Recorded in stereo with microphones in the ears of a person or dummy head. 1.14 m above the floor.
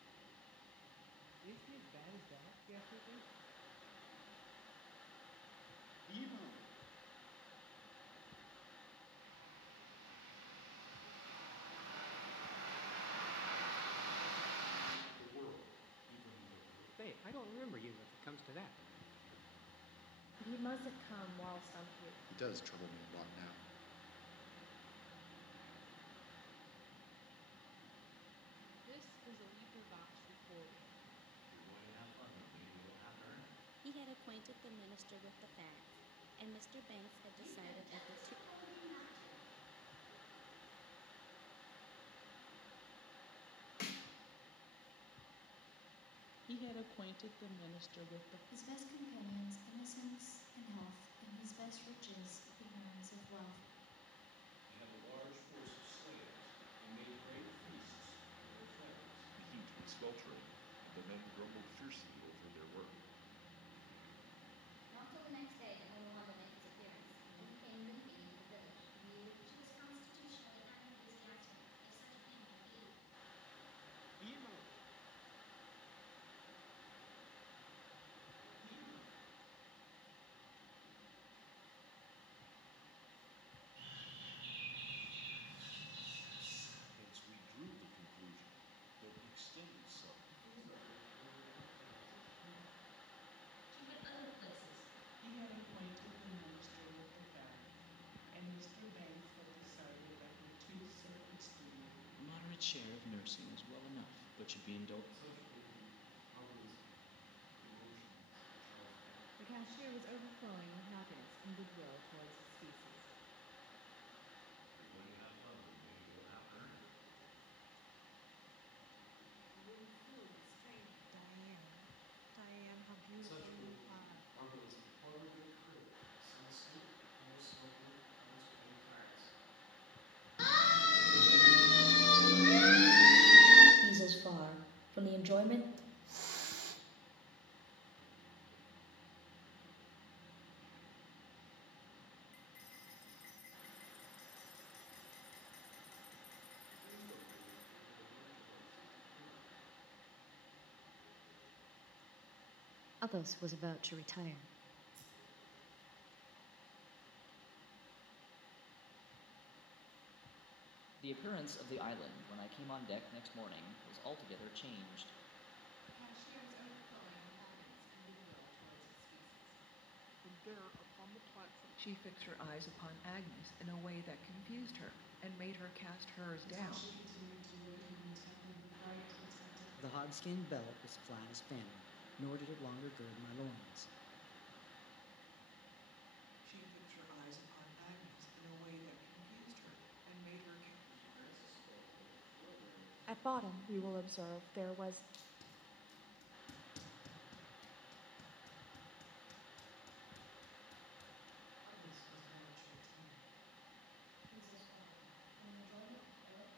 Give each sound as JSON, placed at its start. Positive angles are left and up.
{"t": 1.4, "sound": "a man speaking", "side_deg": -35, "distance_m": 0.9}
{"t": 6.1, "sound": "a man speaking", "side_deg": 15, "distance_m": 2.5}
{"t": 9.2, "sound": "a bird", "side_deg": -85, "distance_m": 5.0}
{"t": 15.1, "sound": "a man speaking", "side_deg": 85, "distance_m": 2.5}
{"t": 17.0, "sound": "a man speaking", "side_deg": 15, "distance_m": 0.7}
{"t": 20.4, "sound": "a woman speaking", "side_deg": 20, "distance_m": 0.8}
{"t": 22.3, "sound": "a man speaking", "side_deg": 50, "distance_m": 0.9}
{"t": 28.9, "sound": "a woman speaking", "side_deg": -35, "distance_m": 0.8}
{"t": 31.4, "sound": "a man speaking", "side_deg": -75, "distance_m": 2.5}
{"t": 33.8, "sound": "a woman speaking", "side_deg": -30, "distance_m": 0.6}
{"t": 37.4, "sound": "a woman speaking", "side_deg": -85, "distance_m": 8.5}
{"t": 43.8, "sound": "a snare drum", "side_deg": 55, "distance_m": 1.2}
{"t": 46.5, "sound": "a woman speaking", "side_deg": 20, "distance_m": 0.9}
{"t": 48.5, "sound": "a woman speaking", "side_deg": 65, "distance_m": 2.0}
{"t": 54.7, "sound": "a man speaking", "side_deg": -45, "distance_m": 4.5}
{"t": 59.4, "sound": "a man speaking", "side_deg": -70, "distance_m": 1.2}
{"t": 64.9, "sound": "a woman speaking", "side_deg": -40, "distance_m": 3.5}
{"t": 69.4, "sound": "a woman speaking", "side_deg": 80, "distance_m": 7.5}
{"t": 74.2, "sound": "a man speaking", "side_deg": -5, "distance_m": 0.8}
{"t": 78.6, "sound": "a man speaking", "side_deg": -60, "distance_m": 10.0}
{"t": 83.8, "sound": "a bird", "side_deg": -70, "distance_m": 8.5}
{"t": 87.0, "sound": "a man speaking", "side_deg": -25, "distance_m": 1.4}
{"t": 90.3, "sound": "a man speaking", "side_deg": -75, "distance_m": 8.5}
{"t": 93.7, "sound": "a woman speaking", "side_deg": 55, "distance_m": 7.0}
{"t": 95.2, "sound": "a woman speaking", "side_deg": -45, "distance_m": 3.0}
{"t": 102.2, "sound": "a man speaking", "side_deg": 35, "distance_m": 1.5}
{"t": 105.1, "sound": "a man speaking", "side_deg": -65, "distance_m": 8.0}
{"t": 109.4, "sound": "a woman speaking", "side_deg": -40, "distance_m": 0.9}
{"t": 114.6, "sound": "a man speaking", "side_deg": -85, "distance_m": 7.5}
{"t": 119.5, "sound": "a woman speaking", "side_deg": 55, "distance_m": 3.0}
{"t": 121.1, "sound": "a woman speaking", "side_deg": -75, "distance_m": 1.0}
{"t": 123.2, "sound": "a man speaking", "side_deg": 65, "distance_m": 5.0}
{"t": 125.0, "sound": "a man speaking", "side_deg": -70, "distance_m": 7.5}
{"t": 130.4, "sound": "a siren", "side_deg": 45, "distance_m": 3.0}
{"t": 133.8, "sound": "a woman speaking", "side_deg": -40, "distance_m": 1.9}
{"t": 135.8, "sound": "a hiss", "side_deg": -65, "distance_m": 1.0}
{"t": 142.3, "sound": "cutlery clinking", "side_deg": 65, "distance_m": 2.0}
{"t": 146.7, "sound": "a man speaking", "side_deg": -70, "distance_m": 3.5}
{"t": 153.0, "sound": "a woman speaking", "side_deg": -15, "distance_m": 0.5}
{"t": 154.9, "sound": "scissors", "side_deg": -50, "distance_m": 7.0}
{"t": 161.0, "sound": "a man speaking", "side_deg": 35, "distance_m": 0.9}
{"t": 165.9, "sound": "a woman speaking", "side_deg": -80, "distance_m": 2.5}
{"t": 170.2, "sound": "a woman speaking", "side_deg": -15, "distance_m": 0.6}
{"t": 171.8, "sound": "a woman speaking", "side_deg": 5, "distance_m": 1.0}
{"t": 176.4, "sound": "a woman speaking", "side_deg": -70, "distance_m": 7.5}
{"t": 179.8, "sound": "a man speaking", "side_deg": 35, "distance_m": 0.5}
{"t": 186.4, "sound": "a woman speaking", "side_deg": -80, "distance_m": 2.5}
{"t": 190.8, "sound": "a man speaking", "side_deg": -85, "distance_m": 9.5}
{"t": 193.1, "sound": "a woman speaking", "side_deg": 0, "distance_m": 0.6}
{"t": 195.1, "sound": "tape being pulled", "side_deg": 80, "distance_m": 2.0}
{"t": 201.7, "sound": "a woman speaking", "side_deg": -75, "distance_m": 5.5}
{"t": 204.3, "sound": "a woman speaking", "side_deg": -60, "distance_m": 6.0}